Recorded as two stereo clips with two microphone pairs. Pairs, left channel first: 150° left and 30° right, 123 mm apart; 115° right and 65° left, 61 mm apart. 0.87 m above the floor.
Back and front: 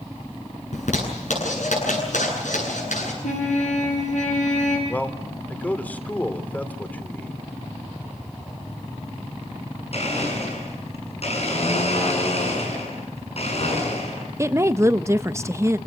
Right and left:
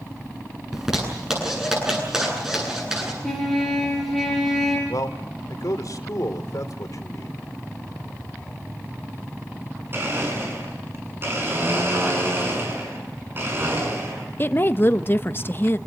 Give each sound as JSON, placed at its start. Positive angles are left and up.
{"t": 0.7, "sound": "a zipper", "azimuth_deg": 145, "distance_m": 9.0}
{"t": 3.2, "sound": "a trumpet", "azimuth_deg": 155, "distance_m": 8.0}
{"t": 4.9, "sound": "a man speaking", "azimuth_deg": -135, "distance_m": 2.0}
{"t": 9.9, "sound": "a blender", "azimuth_deg": 115, "distance_m": 7.5}
{"t": 14.4, "sound": "a woman speaking", "azimuth_deg": -80, "distance_m": 0.7}